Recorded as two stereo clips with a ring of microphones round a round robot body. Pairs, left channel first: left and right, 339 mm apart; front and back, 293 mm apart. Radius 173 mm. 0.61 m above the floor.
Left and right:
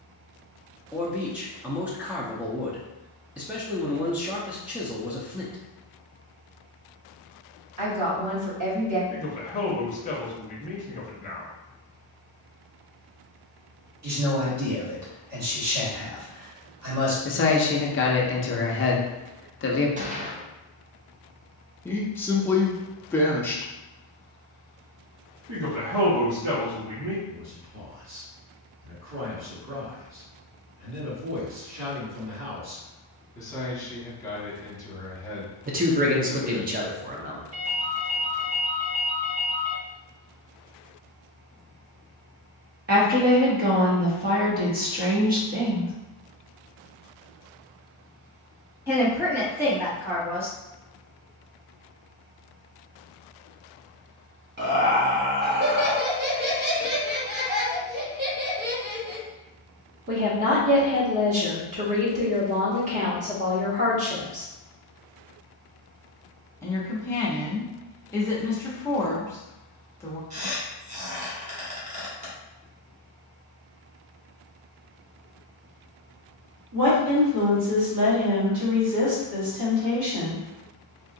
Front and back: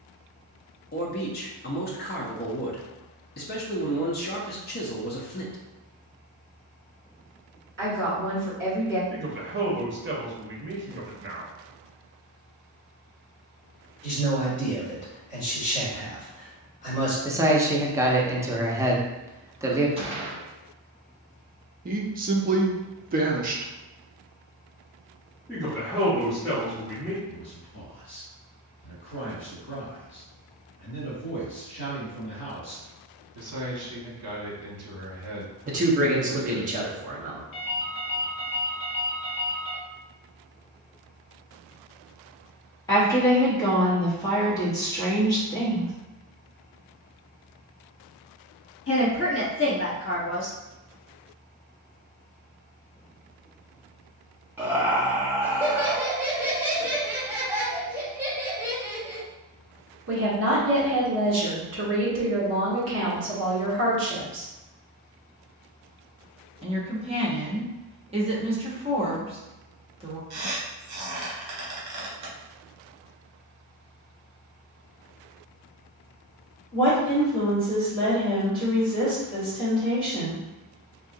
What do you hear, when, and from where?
0.9 s a man speaking: 5° right, 0.6 m
7.8 s a woman speaking: 120° right, 1.9 m
9.1 s a man speaking: 150° left, 0.9 m
14.0 s a man speaking: 65° right, 1.7 m
17.2 s a man speaking: 105° left, 0.7 m
20.0 s a gunshot: 130° right, 0.6 m
21.9 s a woman speaking: 165° left, 0.6 m
25.5 s a man speaking: 85° right, 1.0 m
27.3 s a man speaking: 60° right, 1.8 m
33.4 s a man speaking: 170° left, 1.1 m
35.7 s a man speaking: 135° right, 0.6 m
37.5 s a ringtone: 20° right, 1.3 m
42.9 s a woman speaking: 65° right, 1.1 m
48.9 s a woman speaking: 10° right, 1.4 m
54.6 s laughter: 100° right, 1.0 m
60.1 s a woman speaking: 150° right, 1.1 m
66.6 s a woman speaking: 160° left, 0.9 m
70.3 s a squeak: 160° right, 1.2 m
76.7 s a woman speaking: 75° right, 1.8 m